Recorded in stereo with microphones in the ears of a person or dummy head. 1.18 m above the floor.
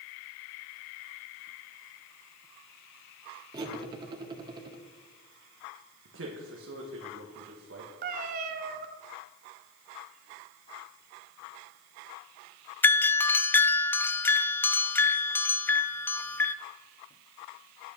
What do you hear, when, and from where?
3.5 s cutlery clinking: 20° right (ahead or behind), 1.2 m
6.0 s a man speaking: 70° right (ahead or behind), 1.3 m
8.0 s a cat meowing: 50° right (ahead or behind), 1.1 m
12.8 s a doorbell: 20° left (ahead or behind), 0.5 m